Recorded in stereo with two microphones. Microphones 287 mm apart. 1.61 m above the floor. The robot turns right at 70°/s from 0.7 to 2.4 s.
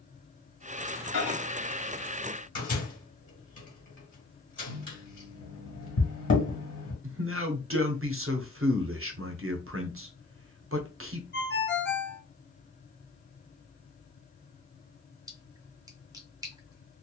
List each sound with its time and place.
1.1 s a microwave: 45° right (ahead or behind), 1.4 m; by 6.9 s 40° left (ahead or behind), 1.4 m
7.0 s a man speaking: 50° right (ahead or behind), 0.6 m
11.3 s a ringtone: 40° left (ahead or behind), 0.7 m
15.3 s a splash: 15° right (ahead or behind), 0.7 m